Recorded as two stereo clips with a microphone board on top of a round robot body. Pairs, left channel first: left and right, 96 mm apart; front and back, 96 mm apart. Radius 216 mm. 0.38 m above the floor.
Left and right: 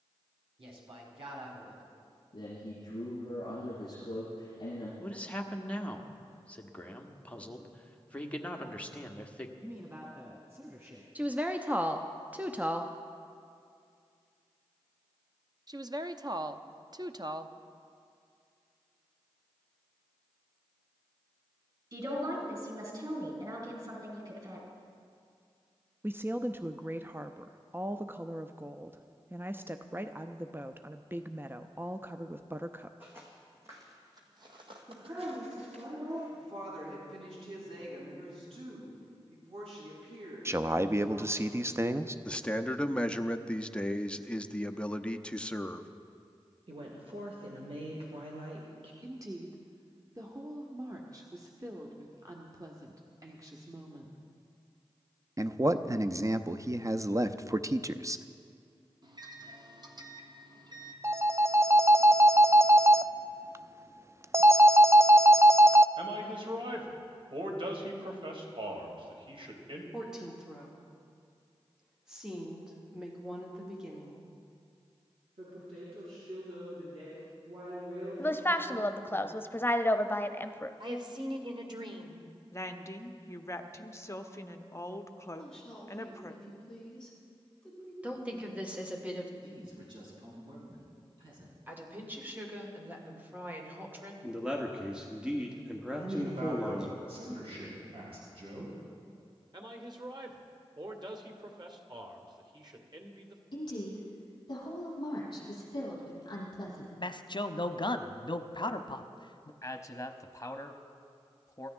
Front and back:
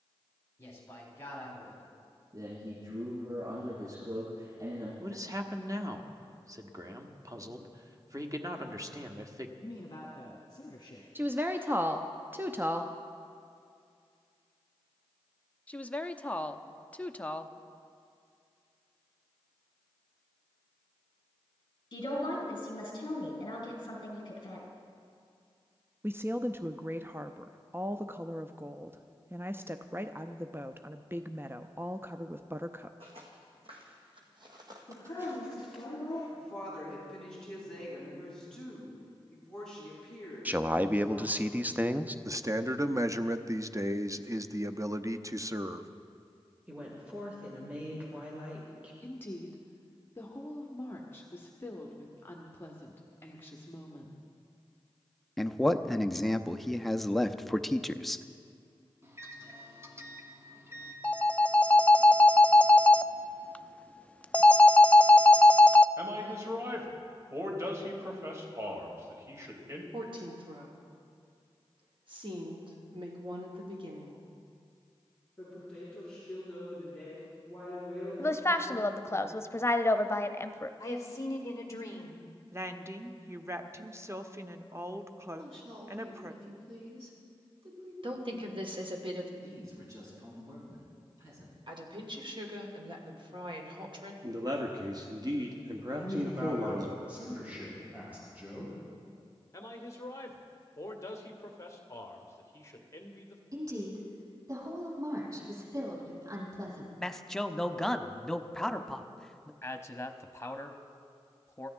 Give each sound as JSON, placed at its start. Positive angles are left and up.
{"t": 0.6, "sound": "a man speaking", "azimuth_deg": -65, "distance_m": 4.0}
{"t": 2.3, "sound": "a man speaking", "azimuth_deg": 130, "distance_m": 7.0}
{"t": 5.0, "sound": "a man speaking", "azimuth_deg": 160, "distance_m": 1.7}
{"t": 9.6, "sound": "a man speaking", "azimuth_deg": -30, "distance_m": 2.0}
{"t": 11.2, "sound": "a woman speaking", "azimuth_deg": -145, "distance_m": 1.0}
{"t": 15.7, "sound": "a woman speaking", "azimuth_deg": -70, "distance_m": 1.0}
{"t": 21.9, "sound": "a woman speaking", "azimuth_deg": -45, "distance_m": 5.0}
{"t": 26.0, "sound": "a woman speaking", "azimuth_deg": -135, "distance_m": 0.8}
{"t": 33.0, "sound": "footsteps", "azimuth_deg": -160, "distance_m": 2.5}
{"t": 34.9, "sound": "a woman speaking", "azimuth_deg": -40, "distance_m": 7.5}
{"t": 36.3, "sound": "a woman speaking", "azimuth_deg": -85, "distance_m": 7.0}
{"t": 40.5, "sound": "a man speaking", "azimuth_deg": -125, "distance_m": 0.8}
{"t": 42.2, "sound": "a man speaking", "azimuth_deg": 160, "distance_m": 0.9}
{"t": 46.7, "sound": "a woman speaking", "azimuth_deg": -105, "distance_m": 2.0}
{"t": 49.0, "sound": "a woman speaking", "azimuth_deg": -55, "distance_m": 1.6}
{"t": 55.4, "sound": "a man speaking", "azimuth_deg": -85, "distance_m": 0.8}
{"t": 59.0, "sound": "a microwave", "azimuth_deg": -120, "distance_m": 1.7}
{"t": 61.0, "sound": "a phone ringing", "azimuth_deg": -65, "distance_m": 0.7}
{"t": 66.0, "sound": "a man speaking", "azimuth_deg": -120, "distance_m": 3.0}
{"t": 69.9, "sound": "a woman speaking", "azimuth_deg": -175, "distance_m": 2.0}
{"t": 75.4, "sound": "a woman speaking", "azimuth_deg": -80, "distance_m": 6.0}
{"t": 78.2, "sound": "a woman speaking", "azimuth_deg": 40, "distance_m": 1.0}
{"t": 80.8, "sound": "a woman speaking", "azimuth_deg": -55, "distance_m": 2.5}
{"t": 82.5, "sound": "a woman speaking", "azimuth_deg": 135, "distance_m": 1.3}
{"t": 85.3, "sound": "a woman speaking", "azimuth_deg": 175, "distance_m": 6.0}
{"t": 88.0, "sound": "a woman speaking", "azimuth_deg": -165, "distance_m": 2.5}
{"t": 89.4, "sound": "a man speaking", "azimuth_deg": -125, "distance_m": 5.5}
{"t": 91.7, "sound": "a woman speaking", "azimuth_deg": -160, "distance_m": 2.5}
{"t": 94.2, "sound": "a man speaking", "azimuth_deg": -170, "distance_m": 1.6}
{"t": 96.0, "sound": "a man speaking", "azimuth_deg": -105, "distance_m": 3.5}
{"t": 99.5, "sound": "a man speaking", "azimuth_deg": -55, "distance_m": 2.5}
{"t": 103.5, "sound": "a woman speaking", "azimuth_deg": 130, "distance_m": 6.0}
{"t": 107.0, "sound": "a man speaking", "azimuth_deg": 85, "distance_m": 1.1}
{"t": 109.6, "sound": "a man speaking", "azimuth_deg": 50, "distance_m": 1.1}